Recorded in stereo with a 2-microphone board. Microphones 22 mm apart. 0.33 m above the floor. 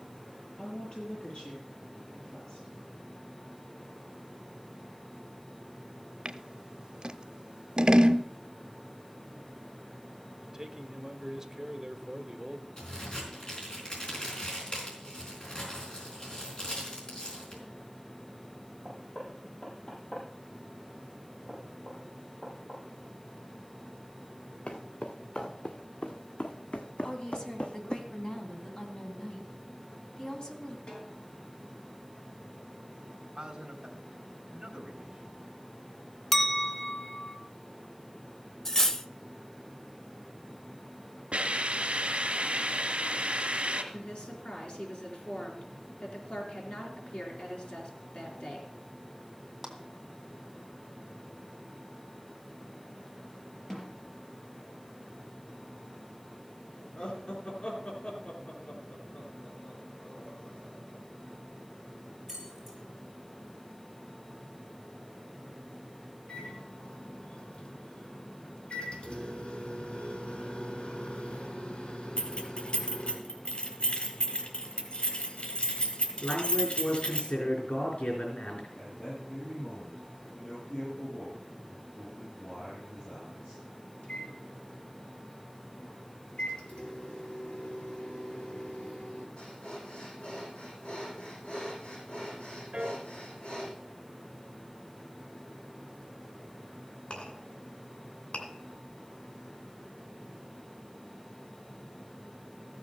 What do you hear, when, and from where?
0.6 s a woman speaking: 50° left (ahead or behind), 8 m
6.2 s scissors: 40° right (ahead or behind), 0.6 m
10.4 s a man speaking: 20° right (ahead or behind), 1.3 m
12.8 s a crack: 50° left (ahead or behind), 4.5 m
18.9 s knocking: 50° left (ahead or behind), 7 m
24.7 s footsteps: 70° left (ahead or behind), 2 m; by 28.0 s 50° left (ahead or behind), 1.1 m
27.0 s a woman speaking: 45° left (ahead or behind), 2.5 m
30.9 s a snare drum: 60° left (ahead or behind), 6 m
33.3 s a man speaking: 20° right (ahead or behind), 2 m
36.3 s a clink: 15° left (ahead or behind), 0.8 m
38.6 s cutlery clinking: 25° left (ahead or behind), 0.5 m
41.3 s a hiss: 60° right (ahead or behind), 2 m
43.9 s a woman speaking: 75° left (ahead or behind), 4 m
49.6 s a clap: 10° right (ahead or behind), 2 m
53.7 s a snare drum: 25° left (ahead or behind), 5 m
57.0 s laughter: 75° left (ahead or behind), 3.5 m
62.3 s keys jangling: 10° left (ahead or behind), 5 m
66.3 s a microwave: 60° left (ahead or behind), 4.5 m
72.2 s keys jangling: 65° left (ahead or behind), 3 m
76.2 s a man speaking: 60° left (ahead or behind), 4 m
78.8 s a man speaking: 40° left (ahead or behind), 7.5 m
84.0 s a microwave: 75° left (ahead or behind), 5.5 m
89.4 s breathing: 70° left (ahead or behind), 6 m
92.7 s a piano: 60° right (ahead or behind), 2.5 m
97.1 s a clink: 70° left (ahead or behind), 2.5 m